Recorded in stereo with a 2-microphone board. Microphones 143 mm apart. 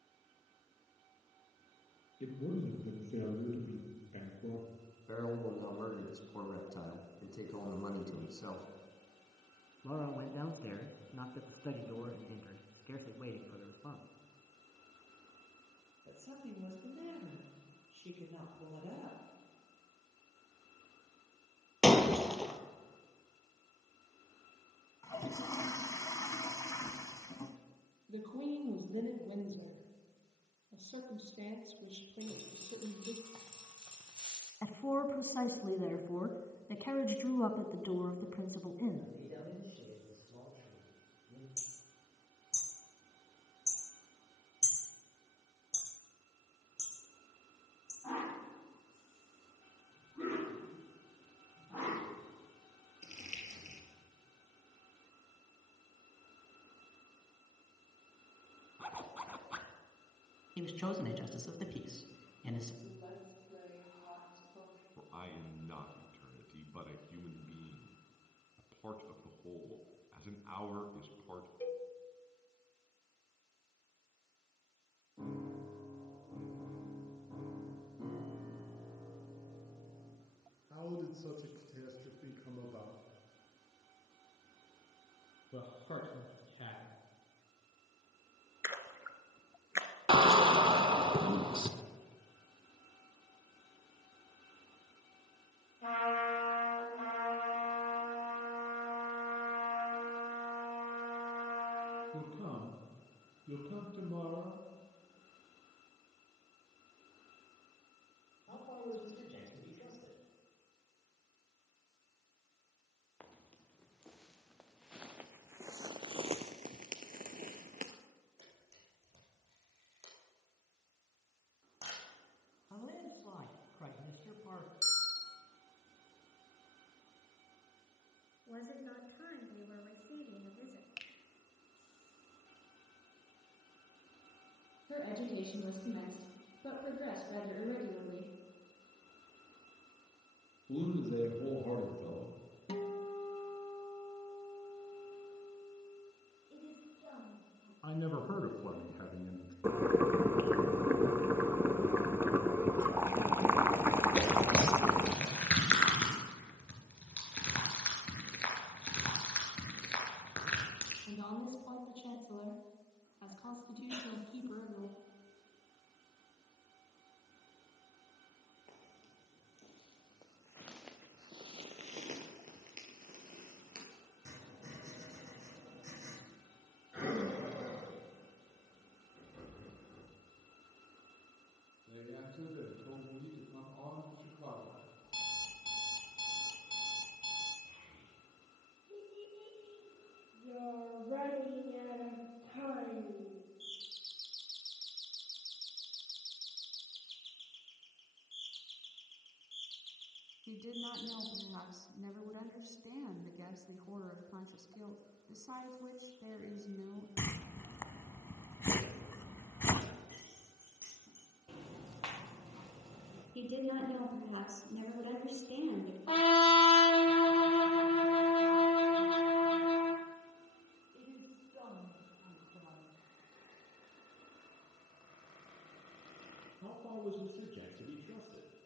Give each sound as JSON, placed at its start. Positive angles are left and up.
{"t": 2.2, "sound": "a man speaking", "side_deg": 60, "distance_m": 3.0}
{"t": 5.1, "sound": "a man speaking", "side_deg": 30, "distance_m": 1.8}
{"t": 9.8, "sound": "a man speaking", "side_deg": 15, "distance_m": 1.3}
{"t": 16.1, "sound": "a woman speaking", "side_deg": -55, "distance_m": 3.5}
{"t": 21.8, "sound": "breaking glass", "side_deg": 5, "distance_m": 1.0}
{"t": 25.0, "sound": "a toilet flushing", "side_deg": 25, "distance_m": 0.8}
{"t": 28.1, "sound": "a woman speaking", "side_deg": -50, "distance_m": 2.0}
{"t": 32.2, "sound": "a dropped coin", "side_deg": -35, "distance_m": 2.5}
{"t": 34.6, "sound": "a woman speaking", "side_deg": 15, "distance_m": 1.1}
{"t": 39.0, "sound": "a man speaking", "side_deg": -75, "distance_m": 6.5}
{"t": 41.6, "sound": "hammering", "side_deg": -50, "distance_m": 2.0}
{"t": 48.0, "sound": "a whoosh", "side_deg": -10, "distance_m": 7.5}
{"t": 53.0, "sound": "crumpling", "side_deg": 60, "distance_m": 4.0}
{"t": 58.8, "sound": "a zipper", "side_deg": -10, "distance_m": 0.9}
{"t": 60.6, "sound": "a man speaking", "side_deg": 5, "distance_m": 1.7}
{"t": 62.8, "sound": "a woman speaking", "side_deg": -30, "distance_m": 6.5}
{"t": 65.0, "sound": "a man speaking", "side_deg": -10, "distance_m": 1.1}
{"t": 71.6, "sound": "a cowbell", "side_deg": 20, "distance_m": 0.8}
{"t": 75.2, "sound": "a piano", "side_deg": -35, "distance_m": 3.0}
{"t": 80.7, "sound": "a man speaking", "side_deg": -25, "distance_m": 2.5}
{"t": 85.5, "sound": "a man speaking", "side_deg": 45, "distance_m": 2.0}
{"t": 88.6, "sound": "a splash", "side_deg": -20, "distance_m": 0.9}
{"t": 90.1, "sound": "a drill", "side_deg": -40, "distance_m": 0.8}
{"t": 95.8, "sound": "a trumpet", "side_deg": 55, "distance_m": 7.0}
{"t": 102.1, "sound": "a man speaking", "side_deg": -50, "distance_m": 2.0}
{"t": 108.5, "sound": "a man speaking", "side_deg": 65, "distance_m": 7.0}
{"t": 113.2, "sound": "footsteps", "side_deg": 10, "distance_m": 2.0}
{"t": 118.4, "sound": "a camera shutter", "side_deg": -50, "distance_m": 4.0}
{"t": 122.7, "sound": "a man speaking", "side_deg": 20, "distance_m": 1.4}
{"t": 124.8, "sound": "a bell", "side_deg": 25, "distance_m": 1.5}
{"t": 128.5, "sound": "a woman speaking", "side_deg": 15, "distance_m": 2.5}
{"t": 131.0, "sound": "a finger snap", "side_deg": 0, "distance_m": 1.1}
{"t": 134.9, "sound": "a woman speaking", "side_deg": 35, "distance_m": 3.0}
{"t": 140.7, "sound": "a man speaking", "side_deg": 60, "distance_m": 2.5}
{"t": 142.7, "sound": "a guitar", "side_deg": 50, "distance_m": 0.8}
{"t": 146.5, "sound": "a woman speaking", "side_deg": -45, "distance_m": 4.0}
{"t": 147.8, "sound": "a man speaking", "side_deg": 30, "distance_m": 1.5}
{"t": 149.6, "sound": "boiling", "side_deg": -15, "distance_m": 0.5}
{"t": 154.1, "sound": "tearing paper", "side_deg": 10, "distance_m": 2.0}
{"t": 161.1, "sound": "a woman speaking", "side_deg": 40, "distance_m": 2.0}
{"t": 163.9, "sound": "breathing", "side_deg": -60, "distance_m": 2.5}
{"t": 168.7, "sound": "footsteps", "side_deg": 60, "distance_m": 4.0}
{"t": 174.2, "sound": "writing", "side_deg": -60, "distance_m": 5.0}
{"t": 176.9, "sound": "breathing", "side_deg": -5, "distance_m": 7.5}
{"t": 181.9, "sound": "a man speaking", "side_deg": -45, "distance_m": 3.0}
{"t": 185.0, "sound": "an alarm clock", "side_deg": 35, "distance_m": 1.5}
{"t": 187.7, "sound": "a child speaking", "side_deg": -40, "distance_m": 5.0}
{"t": 193.6, "sound": "a doorbell", "side_deg": -5, "distance_m": 1.6}
{"t": 200.5, "sound": "a woman speaking", "side_deg": -25, "distance_m": 1.2}
{"t": 207.2, "sound": "a whoosh", "side_deg": 20, "distance_m": 0.7}
{"t": 210.1, "sound": "keys jangling", "side_deg": 15, "distance_m": 6.0}
{"t": 211.5, "sound": "ticking", "side_deg": -45, "distance_m": 3.0}
{"t": 213.3, "sound": "a woman speaking", "side_deg": -50, "distance_m": 2.5}
{"t": 216.1, "sound": "a trumpet", "side_deg": 45, "distance_m": 1.2}
{"t": 220.9, "sound": "a woman speaking", "side_deg": -55, "distance_m": 5.0}
{"t": 222.9, "sound": "a squeak", "side_deg": -10, "distance_m": 4.0}
{"t": 226.6, "sound": "a man speaking", "side_deg": -55, "distance_m": 2.0}